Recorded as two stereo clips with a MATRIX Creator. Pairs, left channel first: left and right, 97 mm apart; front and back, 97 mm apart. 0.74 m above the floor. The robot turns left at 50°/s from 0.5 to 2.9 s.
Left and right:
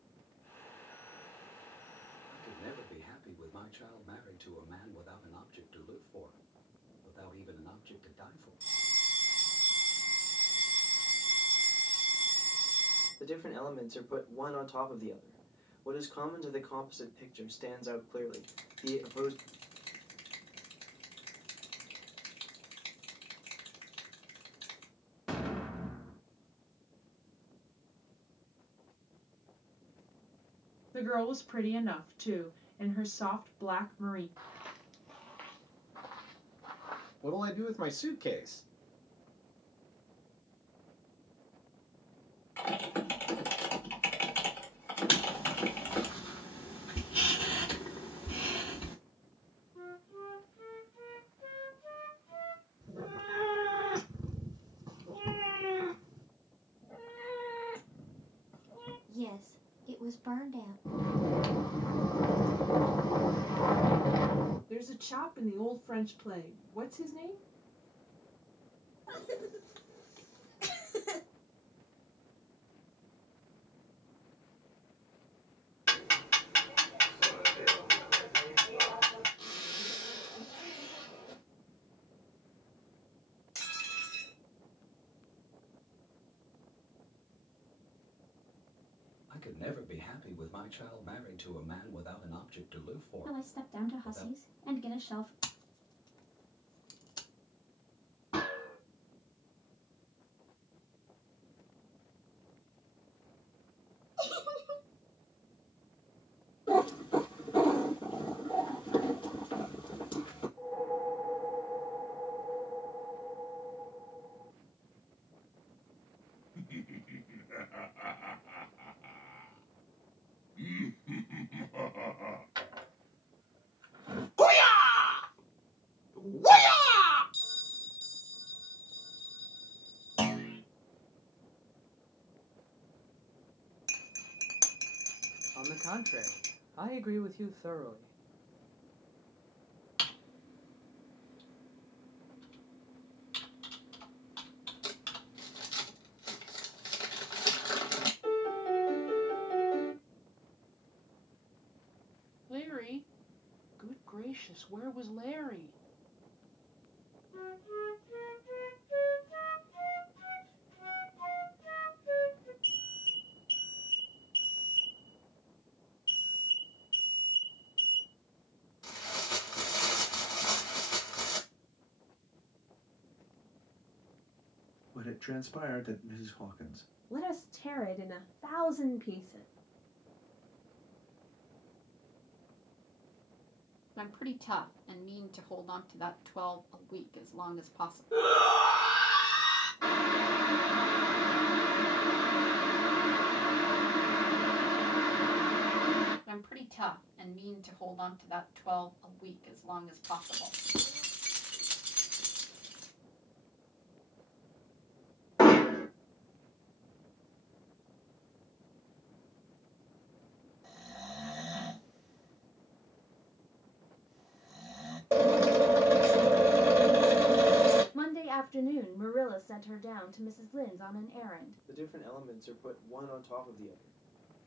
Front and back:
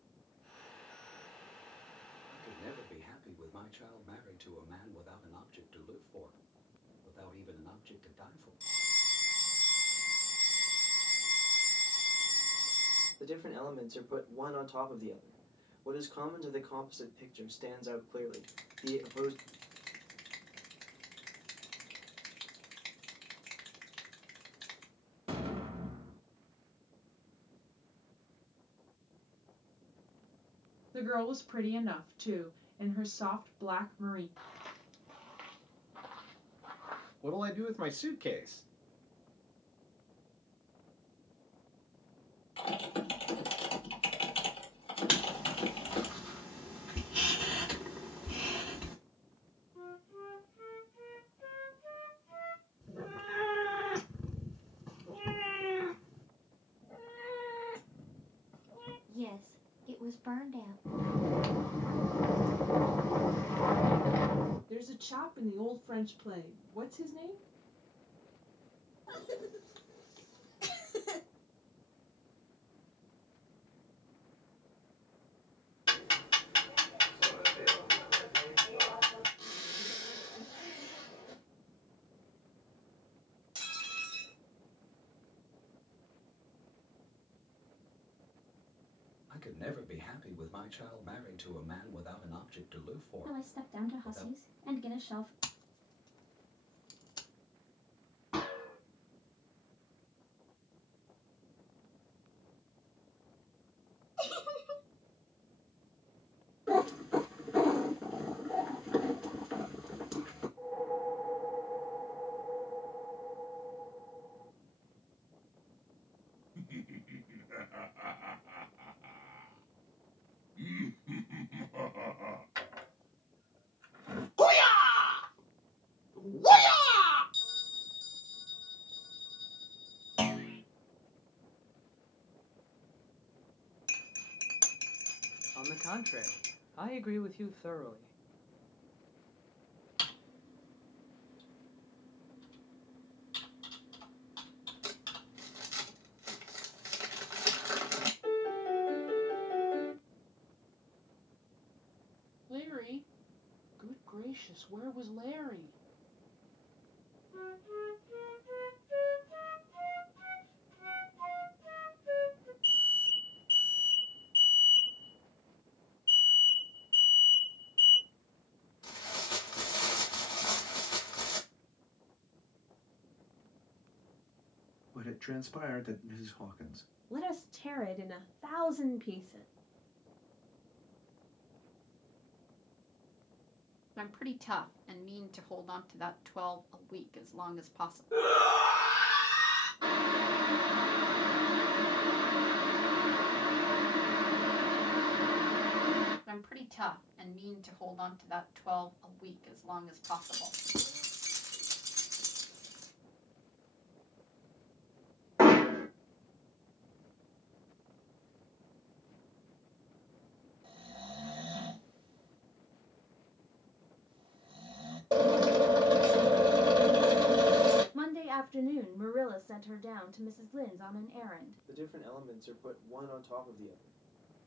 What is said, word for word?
I could never be happy with my child married to a man without an object to live for, without even an object to die for. The different elements are put one on top of the other. What is common to the composite picture stands out clearly. The opposed The girl was pretty enough, too, in her soft black merino. What'll I do with my suitcase? Yes, it was burned out. There's a chap in the old French play. What's his name? I could never be happy with my child married to a man without an object to live for. Will I step down to Hussey's without... and get a shelf? On the contrary, I agree with you thoroughly. Larry? Good gracious, where was Larry? But it transpired that Missus Hawkins... Let us tear it in a thousand pieces. I'm pretty tough and mean to hold on to that twelve a week as long as possible. I'm pretty tough and mean to hold on to that twelve a week as long as possible. Afternoon, Marilla sent her down to Missus Lynde's on an errand. The different elements are put one on top of the other.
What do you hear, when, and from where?
2.3 s a man speaking: 120° left, 1.9 m; by 8.5 s 90° left, 1.9 m
8.6 s a bell: 80° left, 1.8 m
13.2 s a man speaking: 145° left, 1.4 m
18.3 s a finger snap: 90° left, 1.9 m
25.3 s an explosion: 175° left, 1.0 m
30.9 s a woman speaking: 145° left, 1.1 m
34.4 s footsteps: 90° right, 0.8 m; by 37.1 s 105° left, 1.4 m
37.2 s a man speaking: 120° left, 0.8 m
42.6 s typing on a keyboard: 25° left, 0.7 m
45.1 s writing: 100° left, 1.8 m
49.8 s a flute: 80° left, 1.9 m
52.8 s a cat meowing: 85° right, 0.8 m
56.8 s a cat meowing: 40° left, 0.5 m
59.1 s a woman speaking: 125° right, 1.1 m
60.9 s snoring: 60° left, 0.9 m
64.7 s a woman speaking: 155° left, 1.0 m
69.1 s a cough: 35° left, 0.8 m
75.9 s ticking: 30° left, 1.6 m
79.4 s a zipper: 50° left, 1.3 m
83.5 s dishes clattering: 145° left, 1.4 m
89.3 s a man speaking: 90° left, 1.8 m
93.2 s a woman speaking: 130° left, 1.4 m
95.4 s scissors: 45° left, 0.5 m
98.3 s a gunshot: 90° left, 2 m
104.2 s a giggle: 80° right, 1.1 m
106.7 s a cat meowing: 95° left, 1.2 m
110.6 s a whoosh: 100° left, 0.8 m
116.5 s laughter: 140° left, 0.9 m
122.5 s a drawer: 130° right, 0.7 m
124.4 s a shout: 35° left, 0.9 m
127.3 s a bell: 100° left, 1.4 m
130.2 s a clunk: 100° left, 1.6 m
133.9 s cutlery clinking: 140° right, 0.7 m
135.6 s a man speaking: 70° right, 0.6 m
140.0 s typing on a keyboard: 25° left, 1.6 m
144.8 s crumpling: 120° left, 0.9 m
148.2 s a piano: 60° left, 1.5 m
152.5 s a woman speaking: 165° left, 0.8 m
157.3 s a flute: 115° left, 1.4 m
162.6 s an alarm: 60° left, 1.7 m
168.8 s tearing paper: 45° left, 1.3 m
174.9 s a man speaking: 80° left, 1.9 m
177.1 s a woman speaking: 95° left, 0.5 m
184.0 s a woman speaking: 85° left, 0.9 m
188.1 s a shout: 55° left, 1.4 m
189.8 s boiling: 140° left, 1.0 m
196.3 s a woman speaking: 100° left, 1.8 m
200.0 s keys jangling: 155° right, 0.5 m
205.4 s hammering: 125° left, 1.2 m
210.6 s snoring: 175° right, 0.5 m
215.1 s a drill: 150° right, 0.7 m
217.9 s a woman speaking: 130° left, 0.8 m
221.7 s a man speaking: 140° left, 1.3 m